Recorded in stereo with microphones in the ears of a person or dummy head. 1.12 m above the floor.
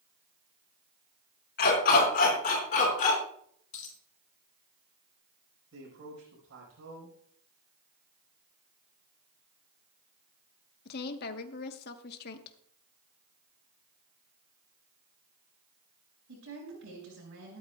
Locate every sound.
1.6 s a dog barking: 50° left (ahead or behind), 4 m; by 3.2 s 40° left (ahead or behind), 5 m
3.7 s a dropped coin: 40° left (ahead or behind), 2.5 m
5.7 s a man speaking: 90° right, 4.5 m
10.8 s a woman speaking: 55° left (ahead or behind), 1.0 m
16.3 s a woman speaking: 75° right (ahead or behind), 4.5 m